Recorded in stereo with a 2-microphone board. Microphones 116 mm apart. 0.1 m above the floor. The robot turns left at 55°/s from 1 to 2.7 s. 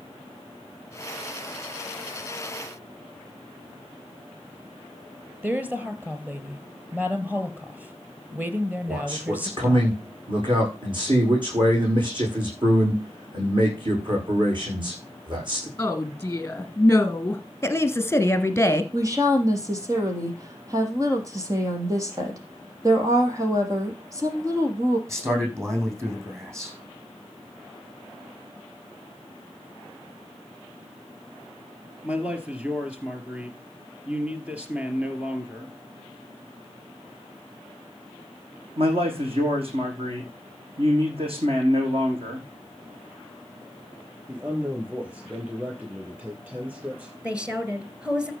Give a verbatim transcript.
There is the Harkov lady, Madame Holocaust, waiting there now. Watch with her what's supply. Coming. Look out and see which way the mischief is brewing, and make your preparations. That's the... Oh dear, no. It leaves the city every day. We shall necessarily have little to say on this head. There are, however, some little rules. Started blindly through the grass. My life is yours, Marguerite. You need this man no longer. My life is yours, Marguerite. You need this man no longer. The unknown voice then directed me to take ten steps. They shouted, Hose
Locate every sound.
5.4 s a woman speaking: 10° right (ahead or behind), 1.9 m
8.9 s a man speaking: 45° right (ahead or behind), 7.5 m
15.8 s a woman speaking: 20° left (ahead or behind), 1.5 m
17.6 s a woman speaking: 20° left (ahead or behind), 1.1 m
18.9 s a woman speaking: 30° right (ahead or behind), 3 m
25.1 s a man speaking: 25° right (ahead or behind), 6 m
32.0 s a man speaking: 10° right (ahead or behind), 2.0 m
38.8 s a man speaking: 55° right (ahead or behind), 5 m
44.3 s a man speaking: 15° right (ahead or behind), 7.5 m
47.2 s a woman speaking: 10° right (ahead or behind), 1.9 m